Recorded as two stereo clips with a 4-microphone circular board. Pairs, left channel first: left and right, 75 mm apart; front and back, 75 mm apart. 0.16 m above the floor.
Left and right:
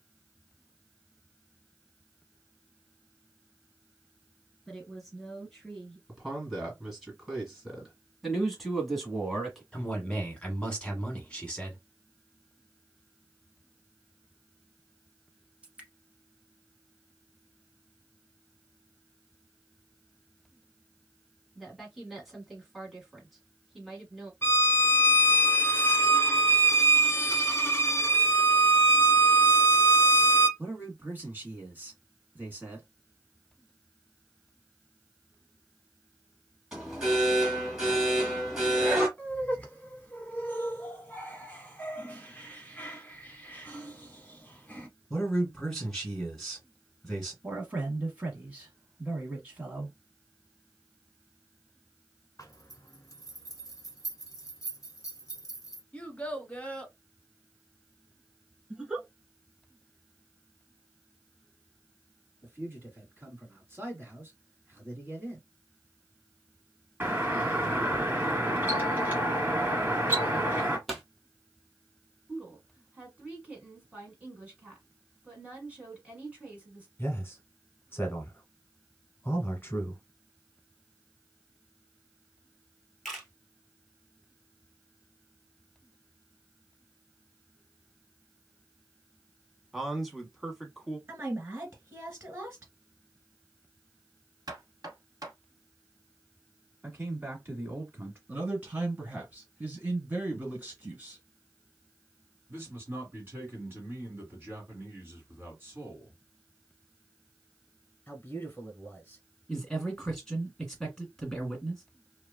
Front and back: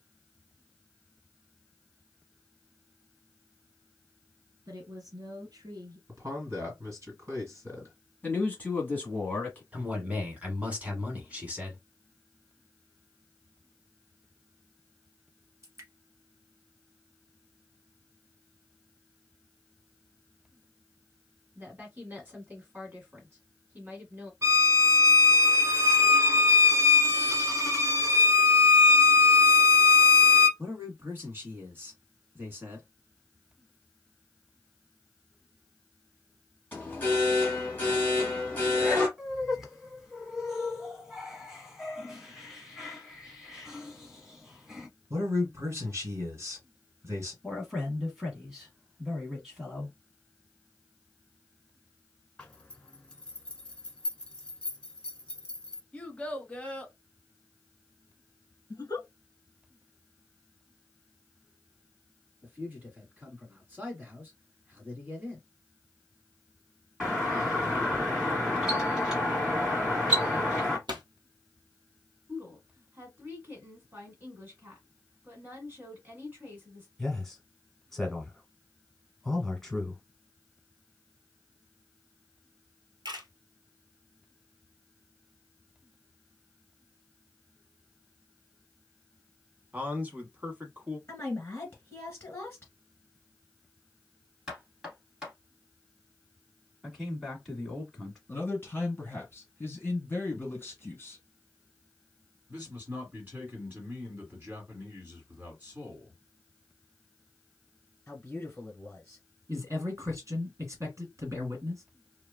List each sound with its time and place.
4.7 s a woman speaking: 170° left, 1.8 m
6.1 s a man speaking: 175° right, 2 m
8.2 s a man speaking: straight ahead, 1.3 m
9.7 s a man speaking: 140° left, 1.1 m
15.6 s dripping: 160° right, 1.0 m
21.6 s a woman speaking: straight behind, 1.5 m
24.4 s a violin: 140° left, 0.6 m
30.6 s a man speaking: 140° right, 1.3 m
36.7 s an alarm: 30° right, 1.6 m
39.2 s laughter: 110° left, 1.1 m
45.1 s a man speaking: 170° left, 2 m
47.4 s a man speaking: 110° right, 1.1 m
52.4 s a zipper: 70° left, 0.7 m
55.9 s a child speaking: 50° left, 0.8 m
58.7 s a giggle: 15° right, 0.7 m
62.4 s a man speaking: 125° right, 1.6 m
67.0 s a doorbell: 110° right, 1.7 m
70.9 s a pop: straight behind, 1.1 m
72.3 s a woman speaking: 150° right, 1.9 m
77.0 s a man speaking: 80° left, 1.2 m
83.0 s a camera shutter: 175° left, 1.0 m
89.7 s a man speaking: straight behind, 1.0 m
91.1 s a woman speaking: 50° right, 1.5 m
94.5 s knocking: 105° right, 1.6 m
96.8 s a man speaking: 95° right, 1.5 m
98.3 s a man speaking: 40° right, 2 m
102.5 s a man speaking: 130° right, 2 m
108.1 s a man speaking: 60° left, 1.1 m
109.5 s a man speaking: 175° left, 2.0 m